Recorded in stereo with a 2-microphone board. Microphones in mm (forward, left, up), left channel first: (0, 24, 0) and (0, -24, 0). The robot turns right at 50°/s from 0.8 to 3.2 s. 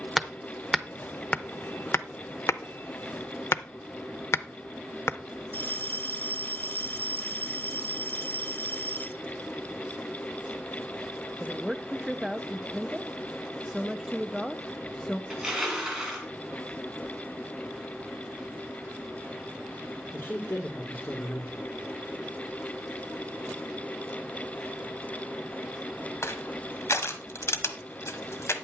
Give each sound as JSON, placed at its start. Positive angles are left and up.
{"t": 0.2, "sound": "hammering", "side_deg": 0, "distance_m": 0.6}
{"t": 5.5, "sound": "a bell", "side_deg": 40, "distance_m": 0.5}
{"t": 11.4, "sound": "a woman speaking", "side_deg": 0, "distance_m": 0.5}
{"t": 15.3, "sound": "crushing", "side_deg": -10, "distance_m": 3.0}
{"t": 20.1, "sound": "a man speaking", "side_deg": 60, "distance_m": 2.0}
{"t": 26.2, "sound": "crushing", "side_deg": 65, "distance_m": 1.2}